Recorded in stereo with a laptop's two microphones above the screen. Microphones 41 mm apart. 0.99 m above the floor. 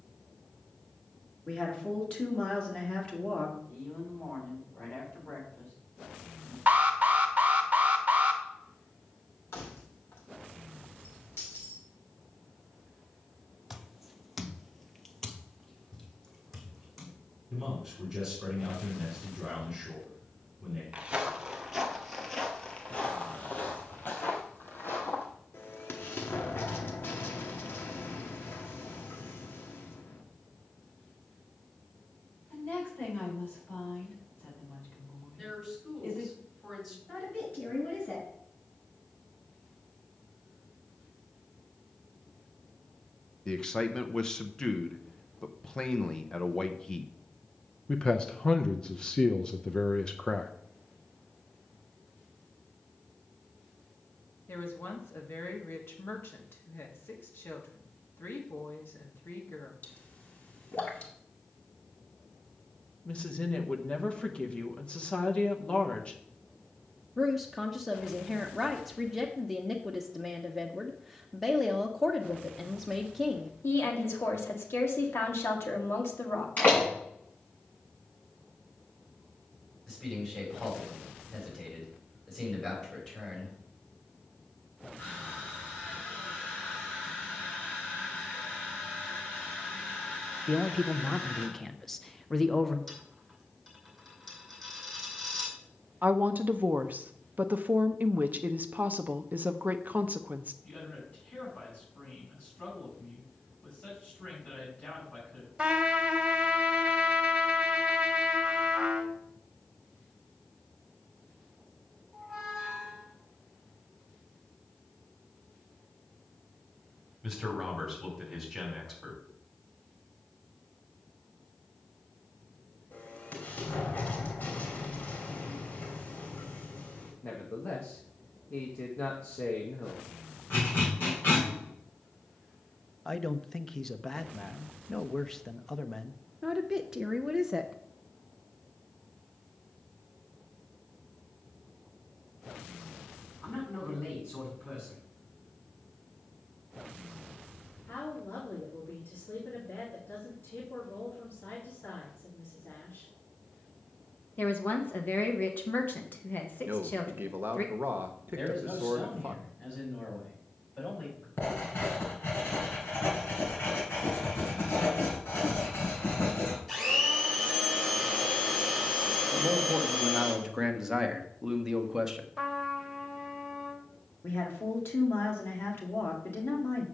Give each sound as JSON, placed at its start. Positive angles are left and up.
{"t": 1.5, "sound": "a woman speaking", "side_deg": 20, "distance_m": 1.9}
{"t": 3.7, "sound": "a man speaking", "side_deg": 55, "distance_m": 3.0}
{"t": 6.7, "sound": "an alarm", "side_deg": -40, "distance_m": 1.0}
{"t": 9.5, "sound": "keys jangling", "side_deg": 90, "distance_m": 2.5}
{"t": 13.7, "sound": "footsteps", "side_deg": -5, "distance_m": 1.5}
{"t": 17.5, "sound": "a man speaking", "side_deg": 0, "distance_m": 2.5}
{"t": 20.9, "sound": "footsteps", "side_deg": -25, "distance_m": 1.5}
{"t": 25.5, "sound": "an explosion", "side_deg": 65, "distance_m": 1.0}
{"t": 32.5, "sound": "a woman speaking", "side_deg": 50, "distance_m": 4.0}
{"t": 35.4, "sound": "a woman speaking", "side_deg": 10, "distance_m": 4.0}
{"t": 37.1, "sound": "a woman speaking", "side_deg": 45, "distance_m": 5.5}
{"t": 43.5, "sound": "a man speaking", "side_deg": 15, "distance_m": 0.8}
{"t": 47.9, "sound": "a man speaking", "side_deg": 20, "distance_m": 0.5}
{"t": 54.5, "sound": "a woman speaking", "side_deg": 65, "distance_m": 1.9}
{"t": 59.8, "sound": "a pop", "side_deg": 45, "distance_m": 2.0}
{"t": 63.0, "sound": "a woman speaking", "side_deg": 25, "distance_m": 0.9}
{"t": 67.2, "sound": "a woman speaking", "side_deg": 5, "distance_m": 1.0}
{"t": 73.6, "sound": "a woman speaking", "side_deg": 80, "distance_m": 1.8}
{"t": 76.6, "sound": "a door slam", "side_deg": 45, "distance_m": 5.5}
{"t": 79.9, "sound": "a man speaking", "side_deg": 15, "distance_m": 4.0}
{"t": 85.0, "sound": "crushing", "side_deg": 50, "distance_m": 3.0}
{"t": 90.5, "sound": "a man speaking", "side_deg": 5, "distance_m": 0.7}
{"t": 92.9, "sound": "a dropped coin", "side_deg": 5, "distance_m": 2.0}
{"t": 96.0, "sound": "a woman speaking", "side_deg": -45, "distance_m": 0.5}
{"t": 100.6, "sound": "a man speaking", "side_deg": 40, "distance_m": 6.0}
{"t": 105.6, "sound": "a trumpet", "side_deg": -25, "distance_m": 1.3}
{"t": 112.1, "sound": "a squeak", "side_deg": 0, "distance_m": 1.5}
{"t": 117.2, "sound": "a man speaking", "side_deg": 5, "distance_m": 2.5}
{"t": 122.9, "sound": "an explosion", "side_deg": 50, "distance_m": 2.5}
{"t": 127.2, "sound": "a man speaking", "side_deg": 50, "distance_m": 1.3}
{"t": 130.5, "sound": "a zipper", "side_deg": 55, "distance_m": 3.5}
{"t": 133.1, "sound": "a man speaking", "side_deg": 10, "distance_m": 0.8}
{"t": 136.4, "sound": "a woman speaking", "side_deg": -10, "distance_m": 0.6}
{"t": 143.4, "sound": "a man speaking", "side_deg": 50, "distance_m": 5.5}
{"t": 147.9, "sound": "a woman speaking", "side_deg": 65, "distance_m": 2.5}
{"t": 154.4, "sound": "a woman speaking", "side_deg": 45, "distance_m": 1.0}
{"t": 156.7, "sound": "a man speaking", "side_deg": -55, "distance_m": 1.0}
{"t": 158.3, "sound": "a man speaking", "side_deg": 35, "distance_m": 4.0}
{"t": 161.4, "sound": "writing", "side_deg": 75, "distance_m": 3.0}
{"t": 166.7, "sound": "a blender", "side_deg": 10, "distance_m": 5.5}
{"t": 169.3, "sound": "a man speaking", "side_deg": -15, "distance_m": 1.1}
{"t": 172.4, "sound": "a trumpet", "side_deg": 0, "distance_m": 1.1}
{"t": 174.2, "sound": "a woman speaking", "side_deg": 70, "distance_m": 1.8}